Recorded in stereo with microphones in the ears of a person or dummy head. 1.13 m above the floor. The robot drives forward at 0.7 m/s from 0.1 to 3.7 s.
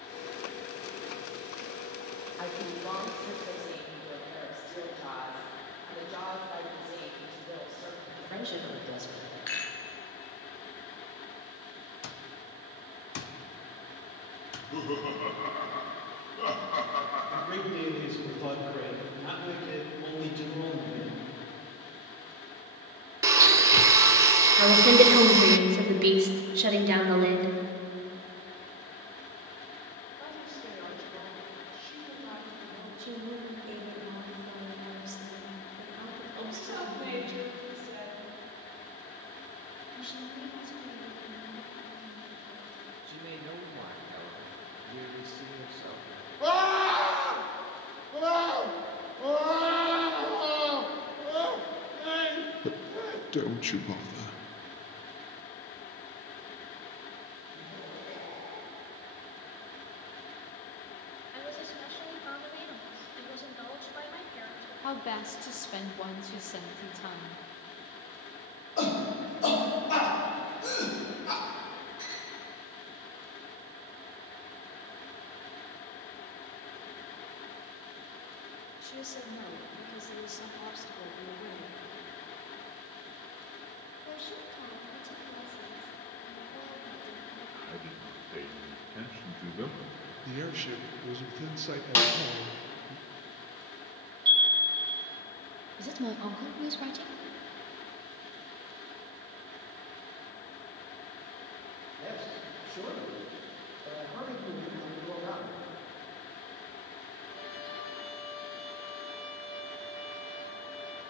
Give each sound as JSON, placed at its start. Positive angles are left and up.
{"t": 2.4, "sound": "a woman speaking", "side_deg": 15, "distance_m": 0.9}
{"t": 8.1, "sound": "a man speaking", "side_deg": -30, "distance_m": 3.0}
{"t": 9.5, "sound": "a rattle", "side_deg": 15, "distance_m": 1.4}
{"t": 12.0, "sound": "an alarm clock", "side_deg": 60, "distance_m": 0.7}
{"t": 14.5, "sound": "laughter", "side_deg": 40, "distance_m": 1.9}
{"t": 17.3, "sound": "a man speaking", "side_deg": 15, "distance_m": 4.0}
{"t": 23.2, "sound": "a blender", "side_deg": -15, "distance_m": 0.5}
{"t": 24.6, "sound": "a woman speaking", "side_deg": -55, "distance_m": 1.8}
{"t": 30.2, "sound": "a woman speaking", "side_deg": 10, "distance_m": 4.5}
{"t": 33.0, "sound": "a woman speaking", "side_deg": -75, "distance_m": 2.5}
{"t": 36.3, "sound": "a woman speaking", "side_deg": -30, "distance_m": 4.5}
{"t": 39.9, "sound": "a woman speaking", "side_deg": 0, "distance_m": 3.0}
{"t": 43.0, "sound": "a man speaking", "side_deg": -60, "distance_m": 1.1}
{"t": 46.4, "sound": "a scream", "side_deg": 0, "distance_m": 1.5}
{"t": 52.6, "sound": "a man speaking", "side_deg": 35, "distance_m": 0.5}
{"t": 57.5, "sound": "laughter", "side_deg": 45, "distance_m": 1.6}
{"t": 61.3, "sound": "a woman speaking", "side_deg": 10, "distance_m": 1.4}
{"t": 64.8, "sound": "a woman speaking", "side_deg": 45, "distance_m": 0.7}
{"t": 68.8, "sound": "a shout", "side_deg": 40, "distance_m": 5.0}
{"t": 72.0, "sound": "a clink", "side_deg": -20, "distance_m": 3.0}
{"t": 78.8, "sound": "a woman speaking", "side_deg": 55, "distance_m": 1.4}
{"t": 84.0, "sound": "a woman speaking", "side_deg": 45, "distance_m": 1.4}
{"t": 87.5, "sound": "a man speaking", "side_deg": -15, "distance_m": 0.8}
{"t": 90.2, "sound": "a man speaking", "side_deg": -40, "distance_m": 0.9}
{"t": 92.0, "sound": "a snare drum", "side_deg": 15, "distance_m": 0.8}
{"t": 94.2, "sound": "a chime", "side_deg": -20, "distance_m": 1.2}
{"t": 95.8, "sound": "a woman speaking", "side_deg": -35, "distance_m": 1.2}
{"t": 102.0, "sound": "a man speaking", "side_deg": -5, "distance_m": 3.0}
{"t": 107.3, "sound": "a trumpet", "side_deg": 30, "distance_m": 1.5}